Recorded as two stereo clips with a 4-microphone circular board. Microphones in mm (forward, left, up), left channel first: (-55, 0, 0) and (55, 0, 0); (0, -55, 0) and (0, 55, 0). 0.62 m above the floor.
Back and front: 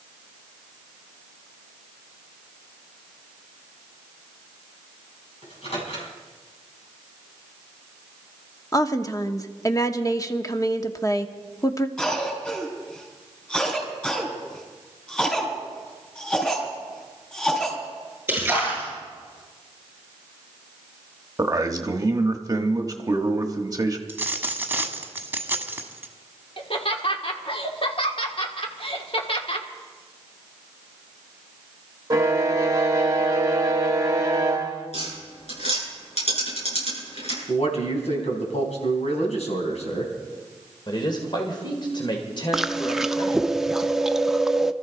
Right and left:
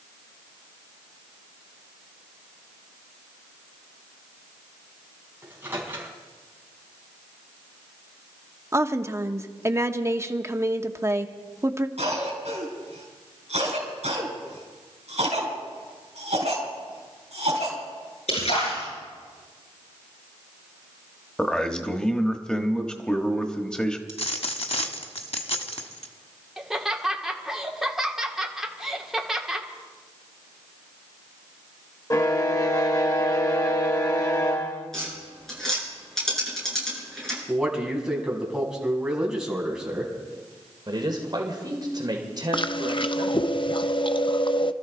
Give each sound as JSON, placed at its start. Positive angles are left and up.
{"t": 5.4, "sound": "a microwave", "azimuth_deg": 160, "distance_m": 5.5}
{"t": 8.7, "sound": "a woman speaking", "azimuth_deg": 140, "distance_m": 1.0}
{"t": 12.0, "sound": "a cough", "azimuth_deg": 95, "distance_m": 4.0}
{"t": 18.3, "sound": "a splash", "azimuth_deg": -75, "distance_m": 10.0}
{"t": 21.4, "sound": "a man speaking", "azimuth_deg": -15, "distance_m": 1.3}
{"t": 24.1, "sound": "a dropped coin", "azimuth_deg": -70, "distance_m": 1.3}
{"t": 26.6, "sound": "laughter", "azimuth_deg": 175, "distance_m": 1.8}
{"t": 32.1, "sound": "a violin", "azimuth_deg": -50, "distance_m": 1.5}
{"t": 34.9, "sound": "tapping", "azimuth_deg": -175, "distance_m": 8.5}
{"t": 37.5, "sound": "a man speaking", "azimuth_deg": 175, "distance_m": 4.0}
{"t": 40.9, "sound": "a man speaking", "azimuth_deg": 135, "distance_m": 2.0}
{"t": 42.5, "sound": "chewing", "azimuth_deg": -85, "distance_m": 0.6}